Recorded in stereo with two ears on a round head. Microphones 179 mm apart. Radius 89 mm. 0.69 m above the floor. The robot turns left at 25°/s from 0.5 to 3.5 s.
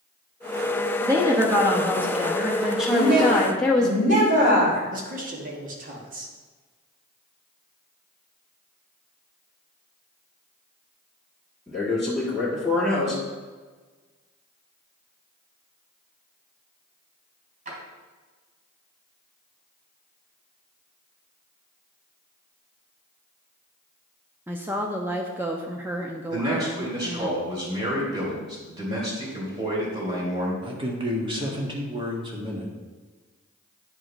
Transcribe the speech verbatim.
They never got on well together, and when Charlie never, died, there was never this Christian name was Thomas. There goes a leak right before our nose. I saw the life go from her and go on. The next witness called was Mary Billings, domestic employed at the Langmore. I can do seventy words a minute.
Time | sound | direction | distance
1.0 | a woman speaking | 15° right (ahead or behind) | 0.9 m
2.9 | a woman speaking | 70° right (ahead or behind) | 3.5 m
4.9 | a man speaking | 45° right (ahead or behind) | 1.5 m
11.7 | a man speaking | centre (ahead or behind) | 1.9 m
17.6 | a drawer | 45° right (ahead or behind) | 3.5 m
24.5 | a woman speaking | 10° right (ahead or behind) | 0.6 m
26.3 | a man speaking | 30° right (ahead or behind) | 2.5 m
30.6 | a man speaking | 25° right (ahead or behind) | 1.5 m